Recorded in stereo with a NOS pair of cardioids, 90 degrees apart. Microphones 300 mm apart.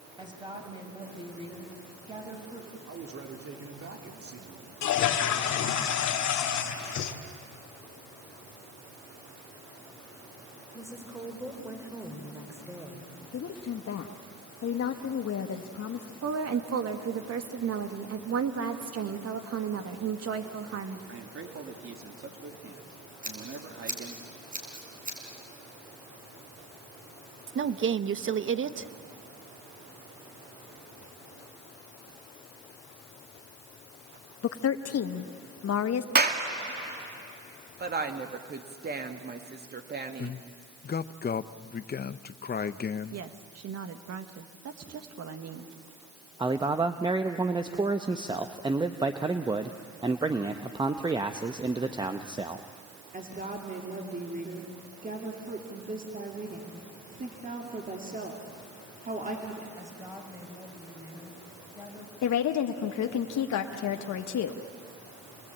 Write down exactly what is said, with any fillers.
Has God made more readers gathered fruit? I was rather taken aback at the season. Missus Colebrook went home the next day. He didn't turn back. Had he not been aware that his promise? Fuller and fuller through the burst of melody, as one glad strain fell upon another in joyful harmony. I am grateful that he is in such good hands, and whenever I gain... It's no game, you silly idiot. Book thirteen, Marius... But I never could stand my sister Fanny. Gup Gup began to cry again. Yes, she nodded brightly. That's just what I mean. Ali Baba married a woman as poor as himself, and lived by cutting wood and bringing it upon three asses into the town to sell. As God may love thee, reader, gather fruit from this thy reading. Think thou for thyself, how I could, as God may love thee, reader, gather... They raided into Konkrook and Keegark territory too.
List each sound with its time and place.
0.2 s a woman speaking: 15° right, 5.5 m
2.9 s a man speaking: 50° right, 3.5 m
4.8 s a toilet flushing: 65° left, 1.8 m
10.7 s a woman speaking: 10° right, 4.5 m
13.3 s a woman speaking: 55° left, 1.3 m
16.2 s a woman speaking: 55° right, 2 m
21.1 s a man speaking: 45° right, 2.5 m
23.2 s scissors: 30° right, 6 m
27.5 s a woman speaking: 45° right, 1.0 m
34.4 s a woman speaking: 55° left, 1.4 m
36.1 s a clap: 30° right, 2.5 m
37.8 s a woman speaking: 35° right, 2.5 m
40.2 s a man speaking: 30° left, 0.7 m
43.1 s a woman speaking: 60° right, 1.7 m
46.4 s a man speaking: 15° right, 0.9 m
53.1 s a woman speaking: 25° right, 3 m
59.8 s a woman speaking: 10° right, 5.5 m
62.2 s a woman speaking: 65° left, 1.3 m